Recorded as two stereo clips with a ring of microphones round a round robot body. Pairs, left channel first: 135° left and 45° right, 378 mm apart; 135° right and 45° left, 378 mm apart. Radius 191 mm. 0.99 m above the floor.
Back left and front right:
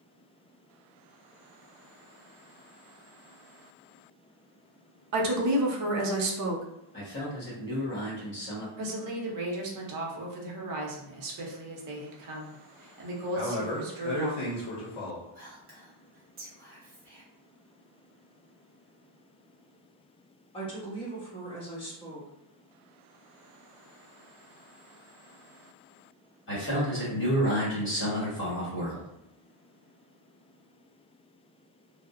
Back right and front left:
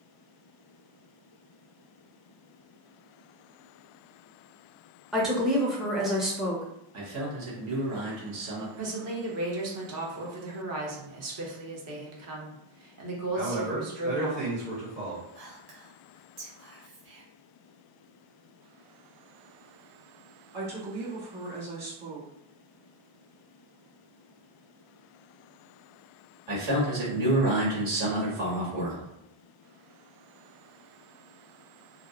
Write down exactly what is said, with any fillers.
I took leave of her as I spoke. I felt as if new arrived in summer. Presently, the raiders went off over the horizon as swiftly as they had come, and the gold However, seekers drove better off. things were to follow. I took leave of her as I spoke. I felt as if new arrived in some other far-off world.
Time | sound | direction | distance
5.1 | a woman speaking | 45° right | 0.6 m
6.9 | a man speaking | 80° left | 1.0 m
8.8 | a woman speaking | 5° right | 0.7 m
13.3 | a man speaking | 115° left | 0.7 m
15.3 | whispering | 25° left | 1.1 m
20.5 | a woman speaking | 60° left | 1.2 m
26.5 | a man speaking | 75° left | 1.5 m